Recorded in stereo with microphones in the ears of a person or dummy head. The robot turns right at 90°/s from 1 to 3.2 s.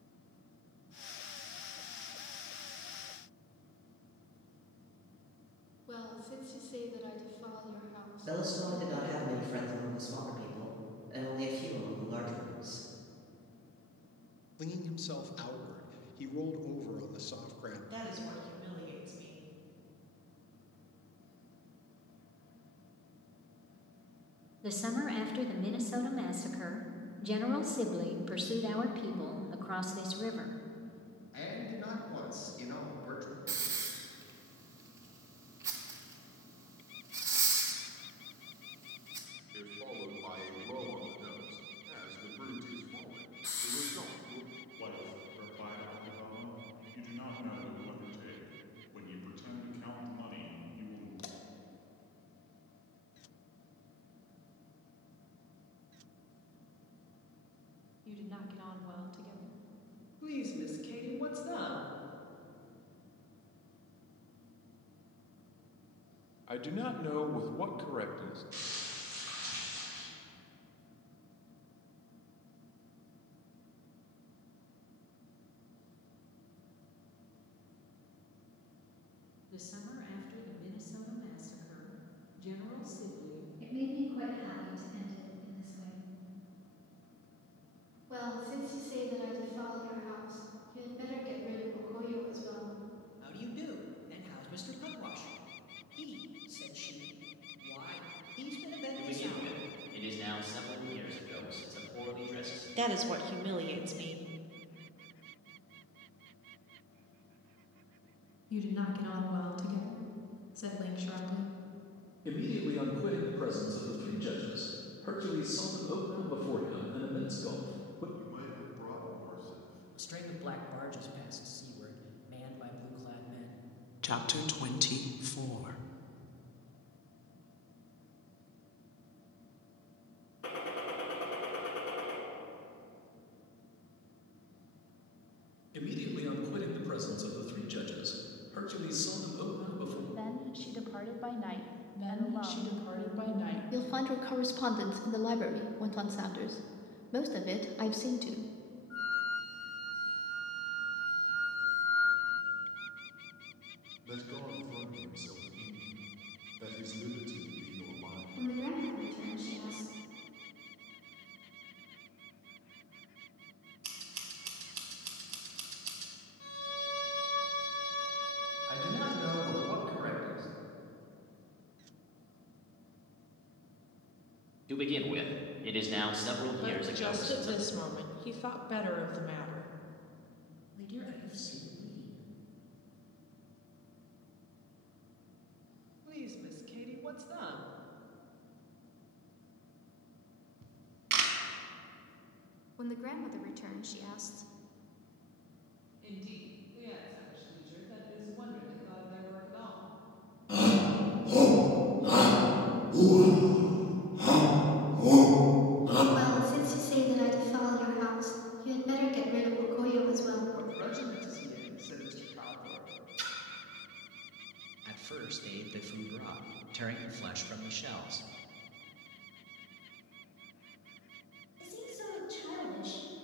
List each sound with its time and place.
5.9 s a woman speaking: 35° left (ahead or behind), 1.2 m
8.2 s a man speaking: 25° right (ahead or behind), 3 m
14.6 s a man speaking: 55° left (ahead or behind), 0.6 m
17.9 s a woman speaking: 30° right (ahead or behind), 1.6 m
24.6 s a woman speaking: 5° right (ahead or behind), 0.8 m
31.3 s a man speaking: 65° left (ahead or behind), 1.5 m
33.5 s a hiss: 15° right (ahead or behind), 0.6 m
39.5 s a man speaking: 20° right (ahead or behind), 0.9 m
43.4 s a hiss: 15° left (ahead or behind), 1.2 m
44.8 s a man speaking: 65° left (ahead or behind), 2 m
51.2 s a pop: 70° left (ahead or behind), 0.8 m
58.0 s a woman speaking: 5° right (ahead or behind), 1.0 m
60.2 s a woman speaking: 50° left (ahead or behind), 1.1 m
66.5 s a man speaking: 30° left (ahead or behind), 0.6 m
68.5 s crumpling: 15° right (ahead or behind), 3 m
79.5 s a woman speaking: 75° left (ahead or behind), 0.8 m
83.6 s a woman speaking: 30° right (ahead or behind), 2.5 m
88.1 s a woman speaking: 15° right (ahead or behind), 3 m
93.2 s a man speaking: 55° left (ahead or behind), 0.8 m
99.0 s a man speaking: 5° left (ahead or behind), 1.9 m
102.8 s a woman speaking: 35° right (ahead or behind), 0.6 m
108.5 s a woman speaking: 80° left, 1.8 m
112.2 s a man speaking: 15° left (ahead or behind), 0.8 m
118.2 s a man speaking: 70° left (ahead or behind), 2.5 m
119.9 s a man speaking: 75° left (ahead or behind), 1.2 m
124.0 s a woman speaking: 60° left (ahead or behind), 0.6 m
130.4 s a gunshot: 70° left (ahead or behind), 1.3 m
135.7 s a man speaking: 70° left (ahead or behind), 1.7 m
140.1 s a woman speaking: 5° left (ahead or behind), 0.6 m
141.9 s a woman speaking: 35° left (ahead or behind), 1.1 m
143.7 s a woman speaking: 15° left (ahead or behind), 0.5 m
148.9 s a flute: 10° left (ahead or behind), 1.8 m
154.1 s a man speaking: 15° right (ahead or behind), 1.0 m
158.4 s a woman speaking: 30° left (ahead or behind), 1.9 m
163.8 s scissors: 45° right (ahead or behind), 1.0 m
166.4 s a violin: 50° left (ahead or behind), 1.5 m
168.7 s a man speaking: 25° right (ahead or behind), 1.5 m
174.7 s a man speaking: 5° right (ahead or behind), 0.9 m
176.6 s a woman speaking: 30° left (ahead or behind), 0.7 m
180.8 s a man speaking: 80° left, 2 m
186.1 s a woman speaking: 50° right (ahead or behind), 0.8 m
190.6 s a camera shutter: 60° right (ahead or behind), 0.9 m
192.8 s a woman speaking: 65° left (ahead or behind), 0.6 m
196.0 s a woman speaking: 15° right (ahead or behind), 1.6 m
200.5 s a shout: 20° left (ahead or behind), 1.5 m
206.1 s a woman speaking: 75° left (ahead or behind), 2 m
210.5 s a woman speaking: 70° left (ahead or behind), 0.9 m
213.2 s a splash: 40° right (ahead or behind), 1.0 m
214.8 s a man speaking: 60° right (ahead or behind), 0.6 m
221.6 s a woman speaking: 60° left (ahead or behind), 2.5 m